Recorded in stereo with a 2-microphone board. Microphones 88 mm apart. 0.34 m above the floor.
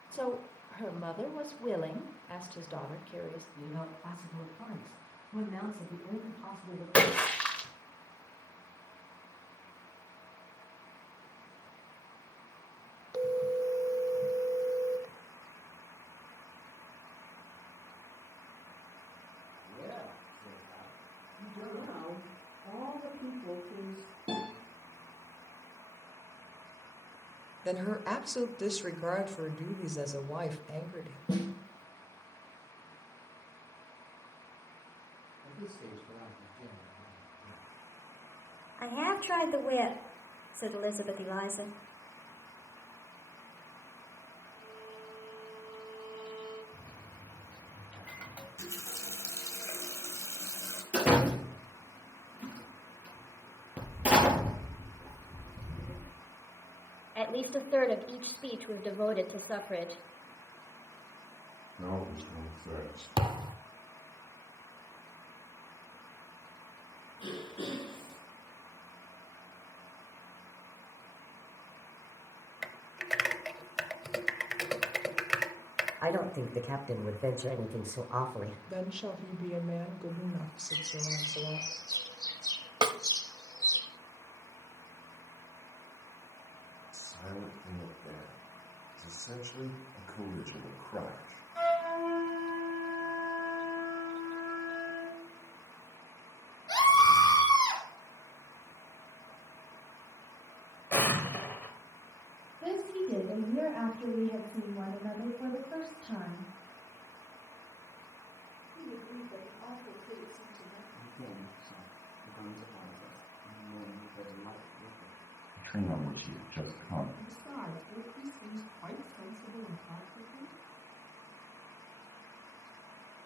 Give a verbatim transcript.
So her mother was willing? Asked his daughter curiously. Without possible advice. One now said the only possible advice. Then her absolute disregard for her duties as a wife angered him. I have tried the whip, said Elizabeth Eliza. At least a third of each speech was devoted to suffrage. No, there's no thirds. I don't think the captain would venture anything so awfully. Then shall he be a man good enough, said Sir Lancelot. Silent in the bed is essentially a collision of crash. This he did a year after we had seen one another for the first time. He agreed that the awful fate seemed to him. Again, so the guns upon us, and the man who had a life with it. The train on which he had just come. Besides, were these things quite sensible and practical?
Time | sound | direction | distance
0.1 | a woman speaking | 15° left (ahead or behind) | 0.9 m
3.5 | a man speaking | 10° left (ahead or behind) | 2.5 m
7.0 | a splash | 15° left (ahead or behind) | 1.1 m
13.1 | a phone ringing | 45° right (ahead or behind) | 0.7 m
19.6 | a man speaking | 45° right (ahead or behind) | 3.5 m
21.5 | a woman speaking | 65° right (ahead or behind) | 5 m
24.3 | a guitar | 70° right (ahead or behind) | 3.5 m
27.6 | a woman speaking | 5° right (ahead or behind) | 0.8 m
31.3 | a snare drum | 55° left (ahead or behind) | 4 m
35.4 | a man speaking | 60° right (ahead or behind) | 4.5 m
38.8 | a woman speaking | 25° left (ahead or behind) | 1.1 m
44.6 | a violin | 65° right (ahead or behind) | 1.3 m
46.7 | a microwave | 15° right (ahead or behind) | 1.8 m
48.6 | a running tap | 35° left (ahead or behind) | 1.3 m
50.9 | a door slam | 15° right (ahead or behind) | 4 m
57.1 | a woman speaking | 15° left (ahead or behind) | 0.9 m
61.8 | a man speaking | 45° right (ahead or behind) | 3 m
63.2 | a thud | 70° right (ahead or behind) | 1.0 m
67.2 | throat clearing | 80° left | 3 m
72.6 | typing on a keyboard | 5° right (ahead or behind) | 0.8 m
76.0 | a woman speaking | 30° right (ahead or behind) | 0.9 m
78.7 | a woman speaking | 10° right (ahead or behind) | 1.0 m
80.7 | a bird | 45° left (ahead or behind) | 1.1 m
82.8 | a snare drum | 55° right (ahead or behind) | 0.7 m
86.9 | a man speaking | 40° left (ahead or behind) | 1.8 m
91.5 | a flute | 5° left (ahead or behind) | 5.5 m
96.7 | a scream | 55° left (ahead or behind) | 2.5 m
100.9 | an explosion | 25° left (ahead or behind) | 1.2 m
102.6 | a woman speaking | 15° right (ahead or behind) | 2 m
108.8 | a woman speaking | 55° left (ahead or behind) | 4 m
110.9 | a man speaking | 65° left (ahead or behind) | 2.5 m
115.6 | a man speaking | 20° left (ahead or behind) | 2.0 m
117.2 | a woman speaking | 5° right (ahead or behind) | 3.5 m